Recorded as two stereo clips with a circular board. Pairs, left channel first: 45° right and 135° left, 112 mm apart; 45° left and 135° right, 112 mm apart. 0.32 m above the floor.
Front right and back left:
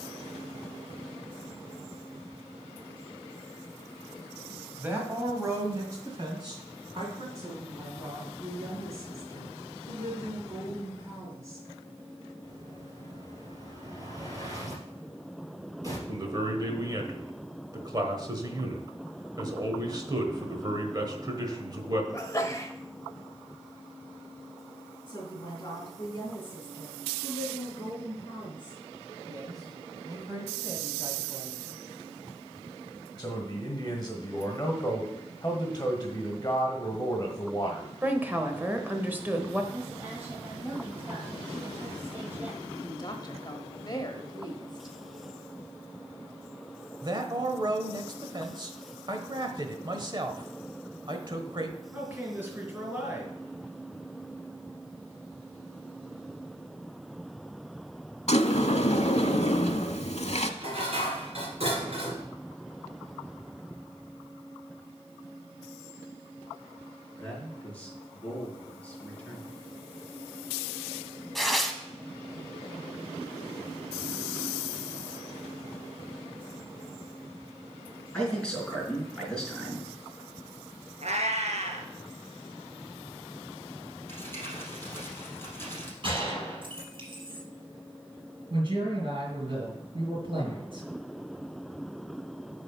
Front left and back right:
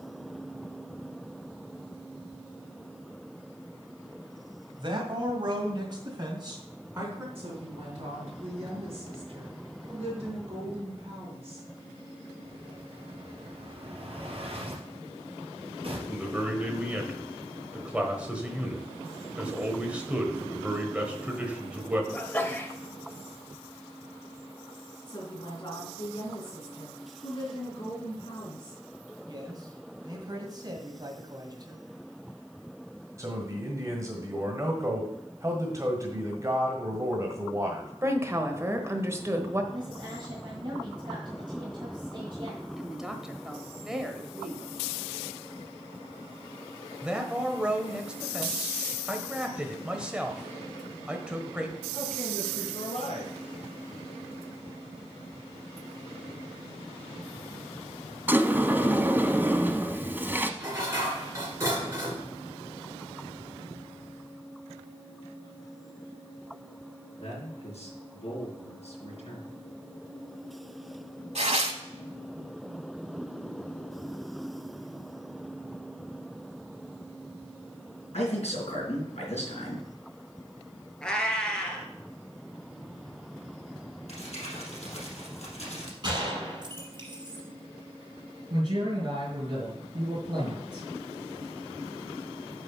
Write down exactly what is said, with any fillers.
That our row next to the fence. I printed my God who the younger sister, who lived in a golden palace. From the very day we entered, the class as a unit has always stood for the very best traditions of weapons. So we went on to the younger sister, who lived in a golden palace. Yes, we've heard it said we tried to go into. Some of the Indians of the Orinoco held the toad to be the god or lord of the water. Frank, however, understood what Miss Asha had no time to the doctor felt very weak. That our row next to the fence, I crafted it myself. I took great... How came this creature alive? That was Bulwark's return. I think so, Carton, by this time. When Jerry and I were little, we were playmates.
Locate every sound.
4.8 s a man speaking: 155° right, 2 m; by 7.2 s 170° left, 3 m
7.3 s a woman speaking: 165° right, 4 m
12.4 s an explosion: 170° right, 3 m
16.1 s a man speaking: 155° left, 1.3 m
22.1 s a sneeze: 15° right, 1.2 m
25.1 s a woman speaking: 5° left, 3 m
29.3 s a man speaking: straight behind, 1.8 m
33.2 s a man speaking: 90° right, 1.5 m
38.0 s a woman speaking: 170° right, 1.1 m
39.7 s a woman speaking: 160° right, 1.8 m
42.8 s a woman speaking: 55° right, 1.1 m
47.0 s a man speaking: 150° left, 1.1 m
51.9 s a man speaking: 60° left, 3 m
58.3 s a sliding door: 65° right, 0.7 m
60.6 s dishes clattering: 165° left, 2.5 m
67.2 s a man speaking: 30° left, 3.5 m
71.3 s tearing paper: 135° right, 0.9 m
78.1 s a man speaking: 35° left, 3.5 m
81.0 s a cat meowing: 130° left, 1.2 m
84.1 s crumpling: 25° left, 3 m
86.0 s a gunshot: 175° left, 4.5 m
88.5 s a man speaking: straight behind, 4.5 m